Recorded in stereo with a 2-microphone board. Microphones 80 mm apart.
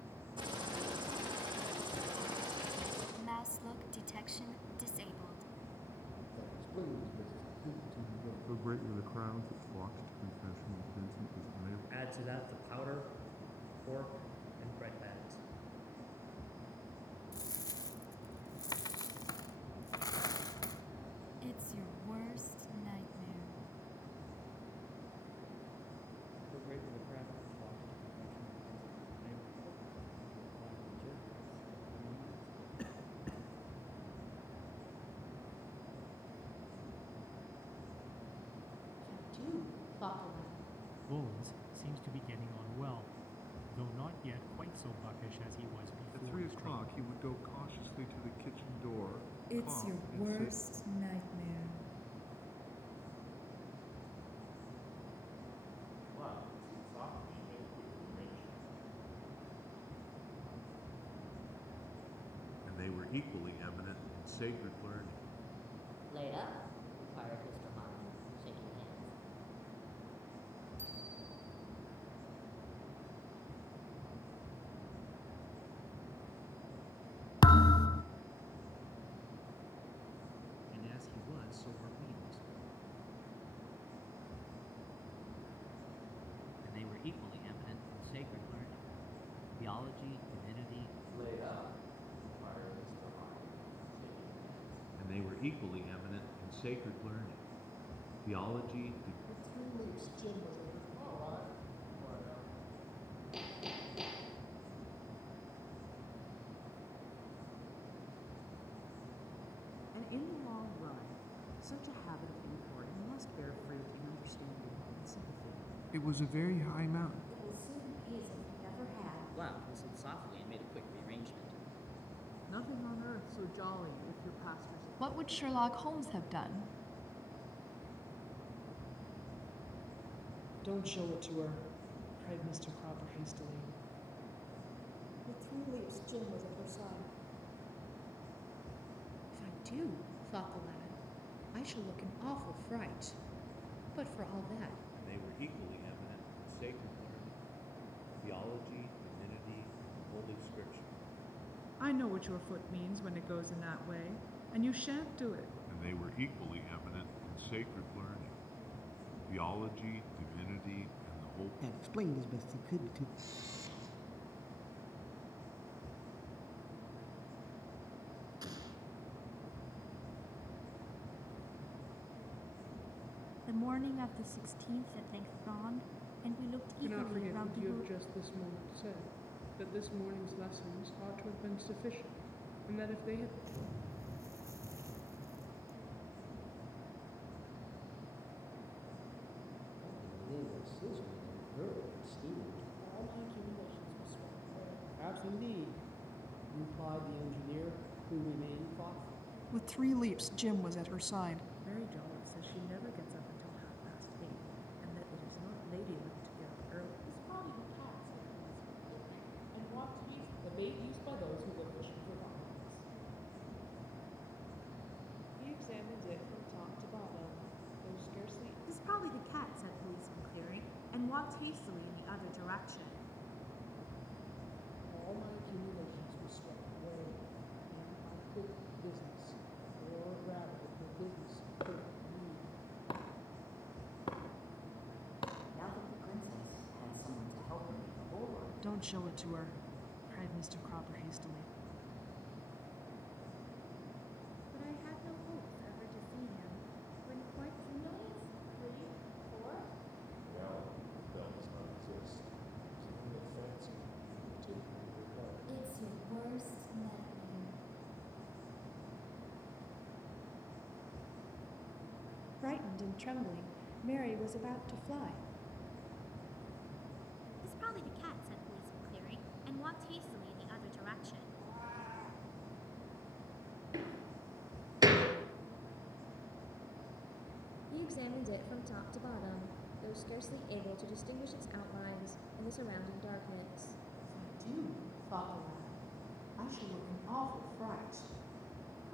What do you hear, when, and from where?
0.4 s typing on a keyboard: 85° right, 10 m
3.2 s a woman speaking: 10° right (ahead or behind), 1.0 m
6.3 s a man speaking: 80° left, 7 m
8.5 s a man speaking: 40° right (ahead or behind), 1.3 m
11.9 s a man speaking: 35° right (ahead or behind), 3.5 m
17.3 s a dropped coin: 50° left (ahead or behind), 0.8 m
21.4 s a woman speaking: 15° right (ahead or behind), 1.1 m
26.5 s a man speaking: centre (ahead or behind), 3.5 m
32.8 s a cough: 15° left (ahead or behind), 2.5 m
39.0 s a woman speaking: 15° left (ahead or behind), 7.5 m
41.1 s a man speaking: 15° right (ahead or behind), 1.0 m
46.1 s a man speaking: 25° left (ahead or behind), 1.4 m
49.5 s a woman speaking: 30° right (ahead or behind), 3 m
56.1 s a man speaking: 10° right (ahead or behind), 9.5 m
62.7 s a man speaking: 35° left (ahead or behind), 2 m
66.1 s a woman speaking: 15° right (ahead or behind), 6.5 m
70.8 s a bicycle bell: 25° right (ahead or behind), 6 m
77.4 s a thud: 60° left (ahead or behind), 0.5 m
80.7 s a man speaking: centre (ahead or behind), 1.7 m
86.6 s a man speaking: 20° left (ahead or behind), 1.1 m
91.1 s a woman speaking: 70° right (ahead or behind), 10 m
95.0 s a man speaking: 15° left (ahead or behind), 1.8 m
99.3 s a woman speaking: 70° left (ahead or behind), 7.5 m
101.0 s a man speaking: 20° right (ahead or behind), 7.5 m
103.3 s hammering: 5° right (ahead or behind), 5 m
109.9 s a woman speaking: 40° left (ahead or behind), 2 m
115.9 s a man speaking: 30° left (ahead or behind), 1.2 m
117.3 s a woman speaking: 20° right (ahead or behind), 8.5 m
119.4 s a man speaking: centre (ahead or behind), 2.5 m
122.5 s a woman speaking: 50° left (ahead or behind), 1.8 m
125.0 s a woman speaking: centre (ahead or behind), 1.3 m
130.6 s a woman speaking: 5° right (ahead or behind), 4 m
135.3 s a woman speaking: 35° right (ahead or behind), 6 m
139.3 s a woman speaking: centre (ahead or behind), 2.5 m
144.9 s a man speaking: 30° left (ahead or behind), 3 m
151.8 s a woman speaking: 15° right (ahead or behind), 1.9 m
155.7 s a man speaking: 25° left (ahead or behind), 1.2 m
161.6 s a man speaking: 5° right (ahead or behind), 1.3 m
163.2 s a camera shutter: 45° right (ahead or behind), 4 m
168.4 s an explosion: 55° right (ahead or behind), 2.5 m
173.5 s a woman speaking: 25° right (ahead or behind), 1.1 m
176.8 s a woman speaking: 15° right (ahead or behind), 3 m
183.4 s an explosion: 35° right (ahead or behind), 1.8 m
189.8 s a man speaking: 5° left (ahead or behind), 5 m
192.8 s a woman speaking: 70° left (ahead or behind), 5 m
194.9 s a man speaking: 30° right (ahead or behind), 4 m
199.5 s a woman speaking: 5° right (ahead or behind), 1.0 m
201.7 s a woman speaking: 25° right (ahead or behind), 3 m
207.1 s a woman speaking: 60° left (ahead or behind), 5.5 m
210.4 s a woman speaking: 75° left (ahead or behind), 4.5 m
215.4 s a woman speaking: 15° left (ahead or behind), 4.5 m
218.7 s a woman speaking: 35° left (ahead or behind), 2.0 m
224.9 s a woman speaking: 55° left (ahead or behind), 4.5 m
231.6 s chopping: 90° left, 4.5 m
235.5 s a man speaking: 20° left (ahead or behind), 9.5 m
238.6 s a woman speaking: 10° right (ahead or behind), 1.0 m
244.5 s a woman speaking: 15° left (ahead or behind), 3 m
247.6 s a woman speaking: 25° left (ahead or behind), 7.5 m
250.2 s a man speaking: 50° right (ahead or behind), 7.5 m
255.5 s a woman speaking: 70° right (ahead or behind), 8.5 m
262.4 s a woman speaking: centre (ahead or behind), 3.5 m
267.4 s a woman speaking: centre (ahead or behind), 1.7 m
271.4 s a cat meowing: 65° right (ahead or behind), 4 m
273.7 s a door slam: 50° right (ahead or behind), 3 m
277.7 s a woman speaking: 65° left (ahead or behind), 2.5 m
284.1 s a woman speaking: 30° right (ahead or behind), 7.5 m